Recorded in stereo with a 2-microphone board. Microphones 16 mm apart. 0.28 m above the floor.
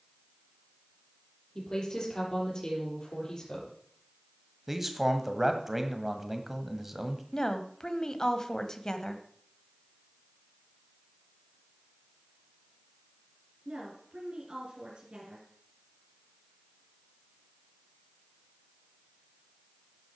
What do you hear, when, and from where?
1.6 s a woman speaking: 50° left (ahead or behind), 6.5 m
4.7 s a man speaking: 15° right (ahead or behind), 1.8 m
7.3 s a woman speaking: 40° left (ahead or behind), 1.4 m
13.7 s a woman speaking: 70° right (ahead or behind), 4 m